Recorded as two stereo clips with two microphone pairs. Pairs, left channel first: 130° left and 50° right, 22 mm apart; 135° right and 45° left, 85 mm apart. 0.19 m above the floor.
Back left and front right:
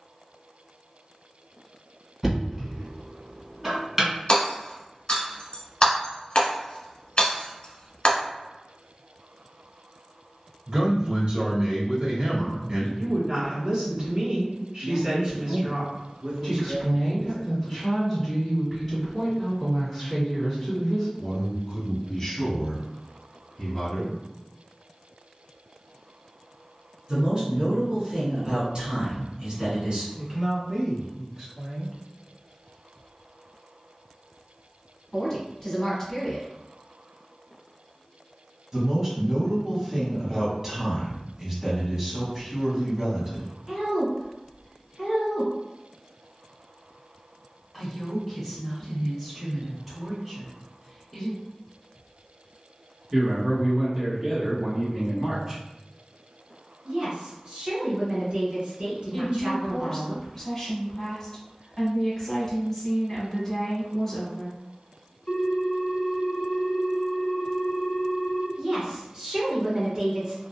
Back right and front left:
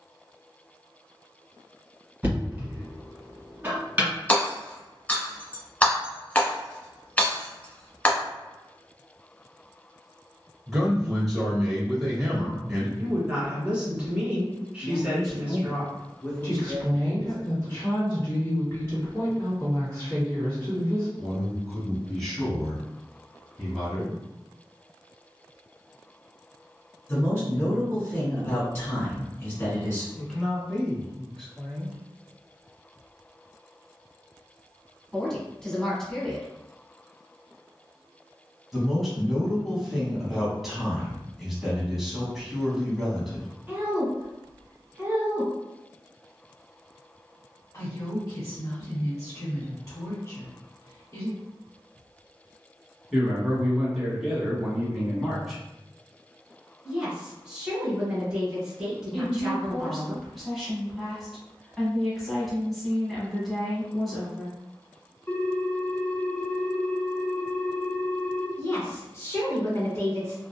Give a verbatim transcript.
Gun flints are made with a hammer and You would not have listened to me, she said to Mister Hawk, with a He script. explained that the child's duty would be to point out the wax figures to the visitor. One couldn't be sure, he muttered. The most notable thing about time is that it is... It cannot be, he explained. Forty. 'Tis a marked period. The most notable thing about time is that it is so purely relative. Help! Help! A yoke is not an instrument of torture. It is... You remember, we went there together one evening in March. Yes, surely women of David's state did not travel about alone. In due course, the procession passed, and the exciting scene of the day was over. Yes, surely women of David's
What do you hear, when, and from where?
2.2 s knocking: 5° right, 1.6 m
4.3 s hammering: 160° left, 1.0 m
10.7 s a man speaking: 40° right, 1.6 m
13.0 s a woman speaking: 20° right, 1.9 m
14.8 s a man speaking: 45° right, 1.8 m
16.4 s a woman speaking: 115° right, 1.7 m
21.2 s a man speaking: 145° left, 1.5 m
27.1 s a man speaking: 75° right, 1.6 m
30.1 s a man speaking: 45° right, 1.1 m
35.1 s a woman speaking: 145° left, 1.1 m
38.7 s a man speaking: 35° right, 1.0 m
43.7 s a woman speaking: 5° right, 1.4 m
47.7 s a woman speaking: 140° right, 1.3 m
53.1 s a man speaking: 35° right, 1.2 m
56.9 s a woman speaking: 30° right, 1.9 m
59.1 s a woman speaking: 135° left, 1.1 m
65.3 s a ringtone: 165° left, 0.7 m
68.6 s a woman speaking: 90° right, 1.3 m